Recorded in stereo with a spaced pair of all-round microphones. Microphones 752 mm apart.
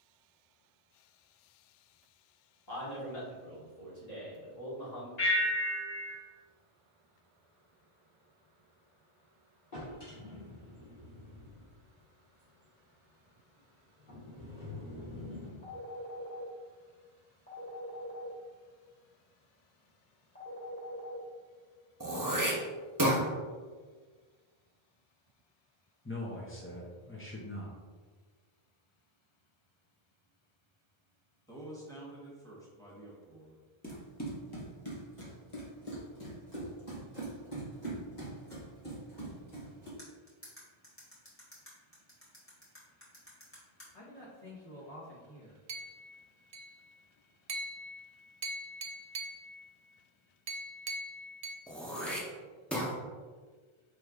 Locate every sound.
2.7 s a man speaking: 30° left (ahead or behind), 1.2 m; by 5.1 s 55° left (ahead or behind), 2.5 m
5.2 s a bell: 55° left (ahead or behind), 1.5 m
9.7 s a drawer: 70° left (ahead or behind), 1.9 m
15.6 s a phone ringing: 10° left (ahead or behind), 1.2 m
22.0 s throat clearing: 25° right (ahead or behind), 0.6 m
26.1 s a man speaking: 20° left (ahead or behind), 0.5 m
31.5 s a man speaking: 5° left (ahead or behind), 1.1 m
33.8 s running footsteps: 10° left (ahead or behind), 1.2 m; by 39.9 s 70° left (ahead or behind), 3.5 m
40.0 s cutlery clinking: 15° left (ahead or behind), 1.3 m
43.9 s a man speaking: 45° left (ahead or behind), 1.2 m
45.7 s a clink: 55° right (ahead or behind), 0.5 m
51.7 s throat clearing: centre (ahead or behind), 0.6 m